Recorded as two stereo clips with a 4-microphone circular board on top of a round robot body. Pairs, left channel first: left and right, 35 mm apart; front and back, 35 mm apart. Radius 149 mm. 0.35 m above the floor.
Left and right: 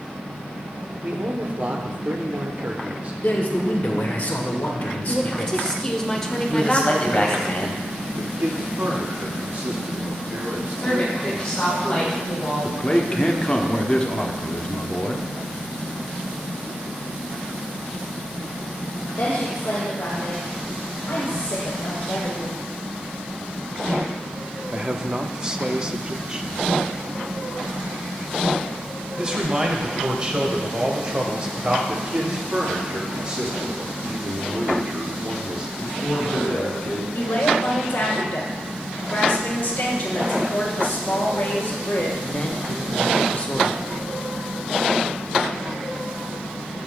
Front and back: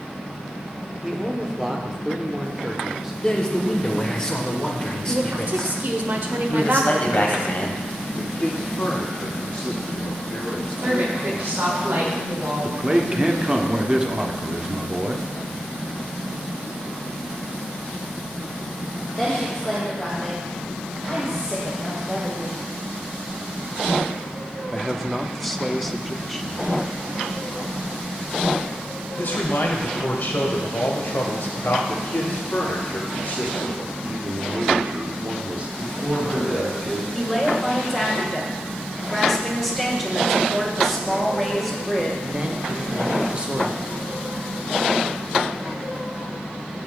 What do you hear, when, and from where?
1.0 s a man speaking: 110° right, 1.9 m
3.2 s a man speaking: 65° left, 2 m
5.1 s a woman speaking: 160° left, 1.7 m
6.5 s a man speaking: 40° left, 2.5 m
8.2 s a man speaking: 65° right, 5.5 m
10.8 s a woman speaking: 145° left, 6 m
12.6 s a man speaking: 130° left, 1.4 m
19.2 s a woman speaking: 95° left, 2.5 m
24.7 s a man speaking: 85° right, 0.9 m
29.2 s a man speaking: 25° right, 2 m
31.9 s a man speaking: 40° right, 6 m
34.0 s a man speaking: 150° right, 1.5 m
35.8 s a man speaking: 80° left, 5 m
37.1 s a woman speaking: 90° left, 2.5 m
42.2 s a man speaking: 130° left, 1.8 m